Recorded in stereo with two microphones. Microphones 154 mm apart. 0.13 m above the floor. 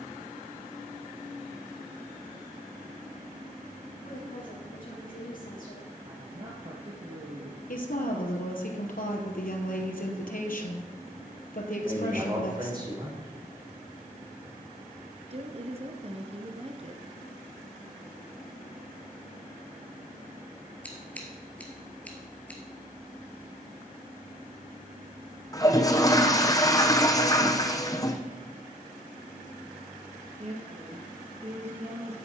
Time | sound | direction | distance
4.0 | a woman speaking | 60° left (ahead or behind) | 6 m
6.0 | a man speaking | 40° right (ahead or behind) | 2.5 m
7.7 | a woman speaking | 70° left (ahead or behind) | 2.5 m
11.8 | a man speaking | 30° right (ahead or behind) | 5 m
15.3 | a woman speaking | 45° right (ahead or behind) | 1.5 m
20.8 | scissors | 10° left (ahead or behind) | 2.5 m
25.5 | a toilet flushing | 25° left (ahead or behind) | 1.4 m
30.4 | a woman speaking | 45° right (ahead or behind) | 3.5 m